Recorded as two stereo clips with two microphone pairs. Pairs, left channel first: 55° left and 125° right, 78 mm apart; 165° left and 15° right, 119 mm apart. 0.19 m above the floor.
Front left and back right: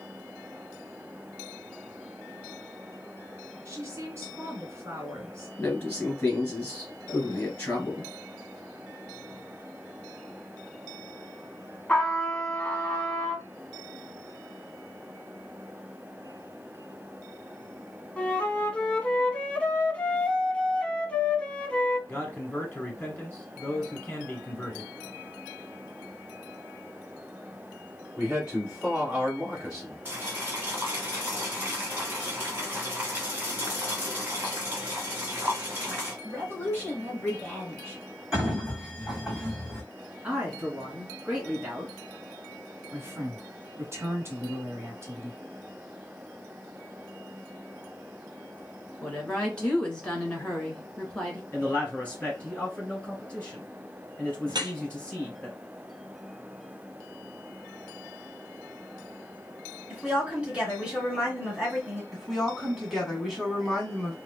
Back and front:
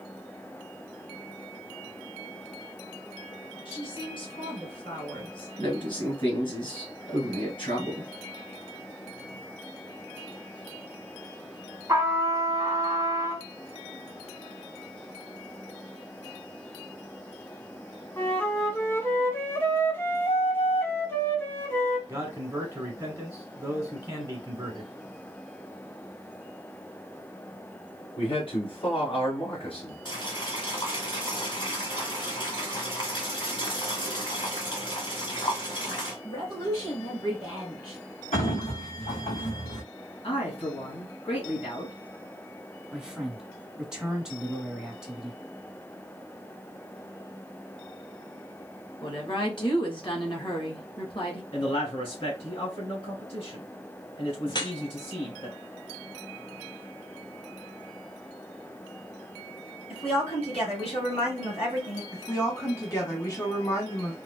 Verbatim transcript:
She seems fond of flowers. Noticing things is only a trouble. God convert to repentance those who can be converted. We had to thaw our moccasin. Revolution and revenge. I, for one, greatly doubt. My friend, return to literary activity. Whatever I do is done in a hurry, replied he. In the latter respect, he offered no competition, and it was easy to see that... If we all come together, we shall remind them of everything. If we all come together, we shall remind them of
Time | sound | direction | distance
3.6 | a woman speaking | 175° right | 1.7 m
5.6 | a man speaking | 120° left | 2.0 m
11.9 | a trumpet | straight ahead | 1.4 m
18.2 | a flute | 110° left | 0.8 m
22.1 | a man speaking | 20° left | 1.3 m
28.2 | a man speaking | 160° left | 1.8 m
30.1 | boiling | straight behind | 1.8 m
36.2 | a woman speaking | 120° left | 3 m
38.3 | a sliding door | 155° left | 2.5 m
40.2 | a man speaking | 170° left | 2.5 m
42.9 | a man speaking | 95° right | 1.2 m
49.0 | a woman speaking | 130° left | 1.7 m
51.5 | a man speaking | 130° left | 3 m
54.5 | dripping | 145° right | 0.7 m
59.9 | a woman speaking | 160° left | 2.5 m
62.1 | a woman speaking | 155° left | 1.2 m